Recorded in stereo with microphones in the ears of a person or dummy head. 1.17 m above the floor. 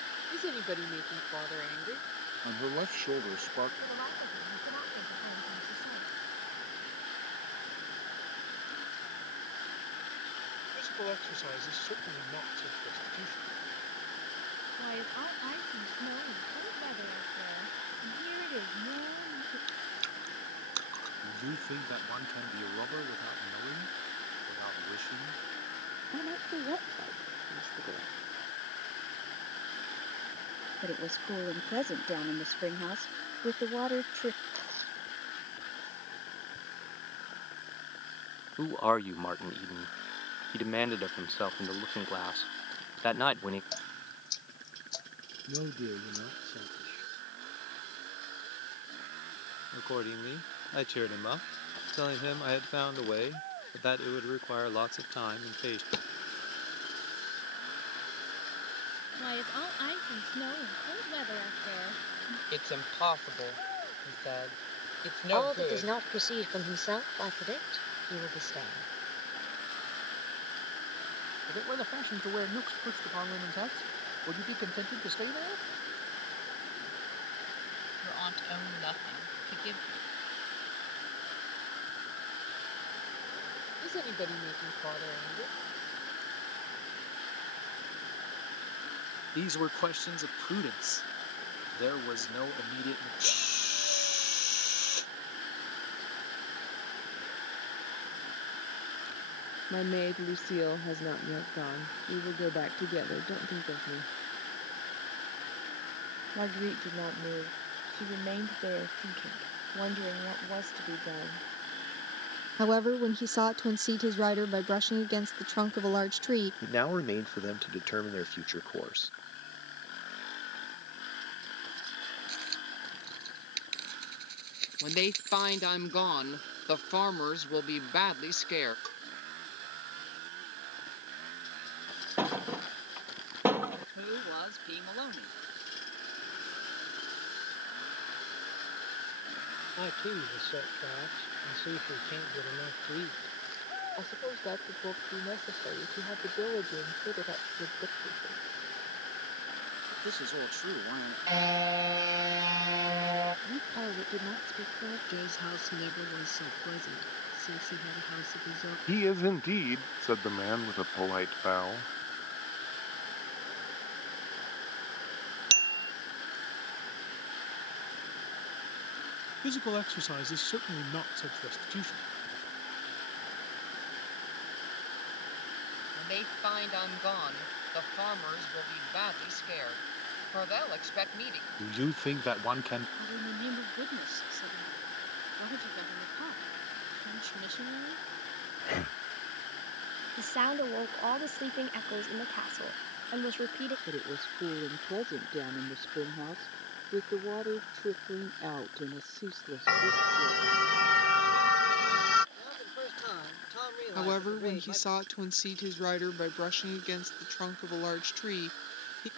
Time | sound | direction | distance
0.3 | a woman speaking | 10° right (ahead or behind) | ?
2.4 | a man speaking | 45° right (ahead or behind) | ?
3.8 | a woman speaking | 75° right (ahead or behind) | ?
10.8 | a man speaking | 40° left (ahead or behind) | ?
14.8 | a woman speaking | 55° right (ahead or behind) | ?
19.7 | chewing | 65° right (ahead or behind) | ?
21.2 | a man speaking | 65° right (ahead or behind) | ?
26.1 | a woman speaking | 25° right (ahead or behind) | ?
30.8 | a woman speaking | 15° right (ahead or behind) | ?
34.5 | a splash | 10° right (ahead or behind) | ?
38.6 | a man speaking | 10° left (ahead or behind) | ?
43.7 | dripping | 20° left (ahead or behind) | ?
45.5 | a man speaking | 60° right (ahead or behind) | ?
49.7 | a man speaking | 65° left (ahead or behind) | ?
55.9 | a thud | 65° left (ahead or behind) | ?
59.2 | a woman speaking | 20° left (ahead or behind) | ?
62.5 | a woman speaking | 25° left (ahead or behind) | ?
65.3 | a woman speaking | 5° right (ahead or behind) | ?
71.5 | a man speaking | 20° right (ahead or behind) | ?
78.0 | a woman speaking | 35° left (ahead or behind) | ?
83.8 | a woman speaking | 20° left (ahead or behind) | ?
89.3 | a man speaking | 75° left (ahead or behind) | ?
93.2 | a drill | 85° left | ?
99.7 | a woman speaking | 50° left (ahead or behind) | ?
106.3 | a woman speaking | 35° right (ahead or behind) | ?
112.6 | a woman speaking | 20° right (ahead or behind) | ?
116.6 | a man speaking | 15° left (ahead or behind) | ?
122.3 | a dropped coin | 55° right (ahead or behind) | ?
124.8 | a woman speaking | 50° left (ahead or behind) | ?
128.8 | a bell | 70° right (ahead or behind) | ?
132.2 | a thud | 5° right (ahead or behind) | ?
133.9 | a man speaking | 75° right (ahead or behind) | ?
139.8 | a man speaking | 45° left (ahead or behind) | ?
144.0 | a woman speaking | 20° left (ahead or behind) | ?
149.9 | a man speaking | 70° right (ahead or behind) | ?
151.3 | a car horn | 20° right (ahead or behind) | ?
153.4 | a woman speaking | 30° right (ahead or behind) | ?
155.1 | a woman speaking | 70° left (ahead or behind) | ?
158.9 | a man speaking | 15° left (ahead or behind) | ?
165.5 | a bell | 60° right (ahead or behind) | ?
169.4 | a man speaking | 25° left (ahead or behind) | ?
175.9 | a woman speaking | 50° left (ahead or behind) | ?
181.6 | a man speaking | centre (ahead or behind) | ?
183.0 | a woman speaking | 65° right (ahead or behind) | ?
188.6 | breathing | 50° left (ahead or behind) | ?
190.2 | a woman speaking | 35° right (ahead or behind) | ?
193.9 | a woman speaking | 20° right (ahead or behind) | ?
199.7 | a car horn | 75° left (ahead or behind) | ?
202.3 | a man speaking | 55° left (ahead or behind) | ?
203.9 | a woman speaking | 40° left (ahead or behind) | ?